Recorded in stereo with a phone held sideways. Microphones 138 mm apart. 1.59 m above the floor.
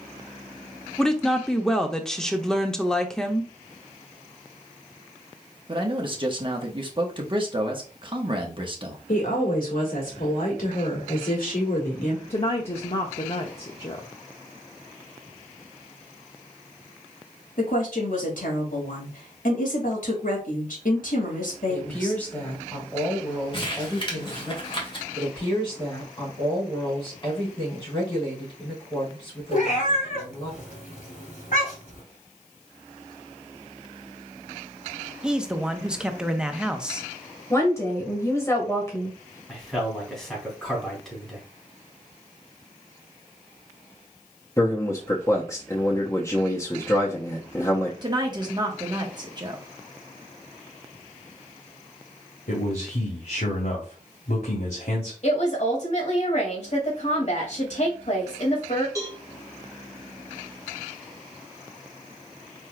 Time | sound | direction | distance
1.0 | a woman speaking | 5° left (ahead or behind) | 0.8 m
5.7 | a man speaking | 35° right (ahead or behind) | 1.2 m
9.1 | a woman speaking | 80° left | 1.9 m
12.3 | a woman speaking | 45° left (ahead or behind) | 0.7 m
17.6 | a woman speaking | 75° left (ahead or behind) | 2.5 m
21.7 | a woman speaking | 10° left (ahead or behind) | 1.2 m
23.5 | crumpling | 40° left (ahead or behind) | 1.7 m
25.1 | a woman speaking | 30° left (ahead or behind) | 3.5 m
29.5 | a cat meowing | 70° left (ahead or behind) | 2.5 m
35.2 | a man speaking | 5° right (ahead or behind) | 0.7 m
37.5 | a woman speaking | 20° left (ahead or behind) | 1.8 m
39.5 | a man speaking | 5° left (ahead or behind) | 3 m
44.6 | a man speaking | 20° left (ahead or behind) | 0.8 m
48.0 | a woman speaking | 30° right (ahead or behind) | 1.3 m
52.5 | a man speaking | 80° left | 1.5 m
55.2 | a woman speaking | 55° left (ahead or behind) | 2.5 m
59.0 | a cowbell | 25° left (ahead or behind) | 3.5 m